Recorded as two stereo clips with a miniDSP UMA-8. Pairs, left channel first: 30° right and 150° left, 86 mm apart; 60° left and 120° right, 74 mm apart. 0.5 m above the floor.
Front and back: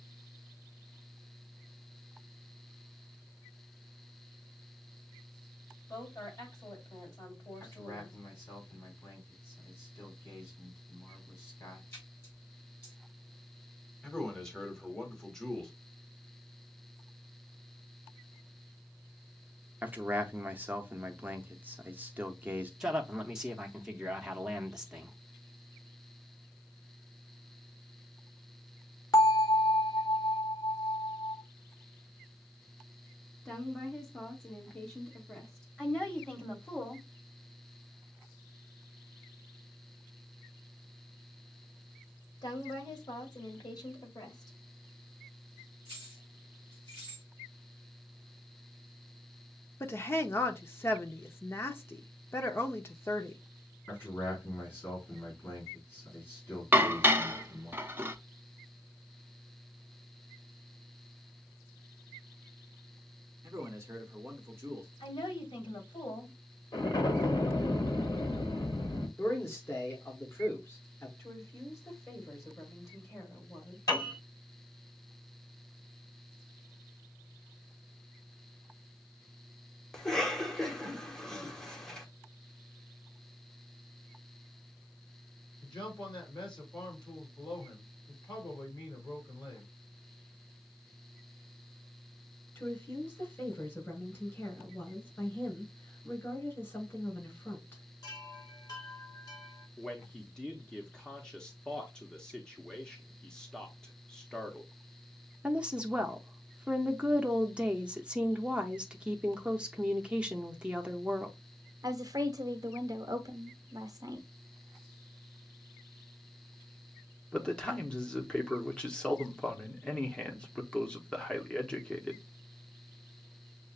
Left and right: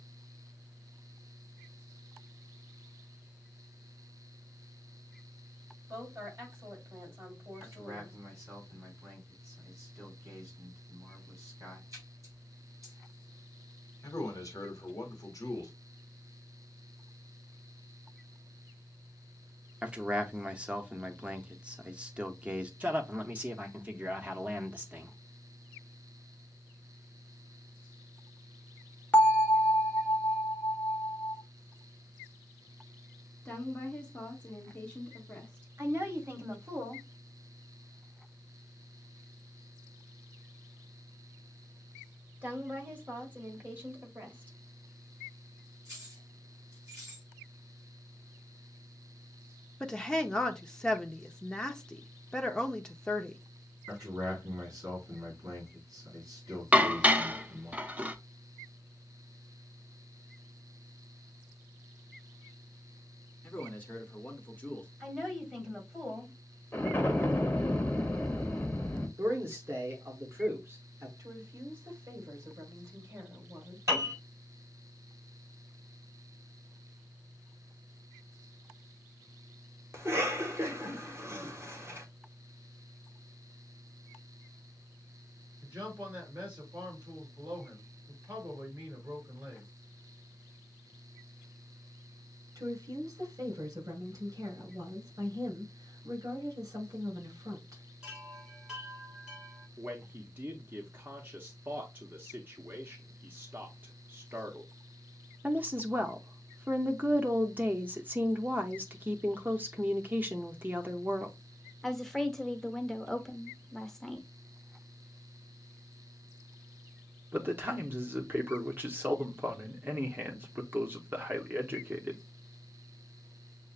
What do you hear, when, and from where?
5.9 s a woman speaking: 70° right, 3 m
7.6 s a man speaking: 75° right, 3.5 m
11.9 s a splash: 75° right, 3 m
14.0 s a man speaking: 50° left, 1.5 m
19.8 s a man speaking: 175° right, 0.7 m
22.8 s a man speaking: 140° right, 0.7 m
29.1 s a bell: 5° right, 1.1 m
33.5 s a woman speaking: 35° left, 1.3 m
35.8 s a woman speaking: 95° right, 1.6 m
42.4 s a woman speaking: 60° right, 1.8 m
45.9 s keys jangling: 70° right, 4 m
49.8 s a woman speaking: 10° right, 0.7 m
53.9 s a man speaking: 80° right, 3.5 m
56.7 s dishes clattering: 170° right, 0.5 m
63.4 s a man speaking: 115° left, 1.0 m
65.0 s a woman speaking: 40° right, 2 m
66.7 s an explosion: 10° right, 1.4 m
69.2 s a man speaking: 80° right, 1.2 m
71.2 s a woman speaking: 80° right, 2 m
73.9 s a piano: 70° right, 3.5 m
79.9 s a cough: 110° right, 1.2 m
85.6 s a man speaking: 55° right, 4.5 m
92.5 s a woman speaking: 90° right, 2.5 m
98.0 s a chime: 45° right, 1.8 m
99.8 s a man speaking: 100° right, 0.7 m
105.4 s a woman speaking: 145° right, 0.7 m
111.8 s a woman speaking: 140° left, 1.0 m
117.3 s a man speaking: 95° right, 0.9 m